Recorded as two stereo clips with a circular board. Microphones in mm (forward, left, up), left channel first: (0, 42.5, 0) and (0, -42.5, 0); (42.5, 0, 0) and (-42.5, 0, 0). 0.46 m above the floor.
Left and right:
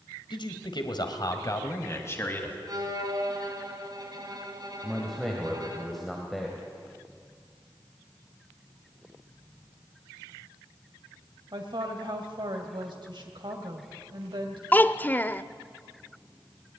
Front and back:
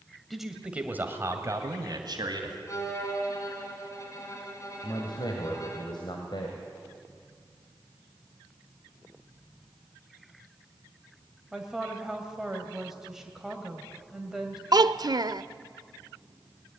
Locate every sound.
0.3 s a man speaking: 90° left, 2.5 m; by 2.6 s 155° left, 3.5 m
2.7 s a violin: 50° right, 3 m
4.8 s a man speaking: 5° left, 2.5 m
11.5 s a woman speaking: 95° right, 2 m
14.7 s a child speaking: 155° left, 0.7 m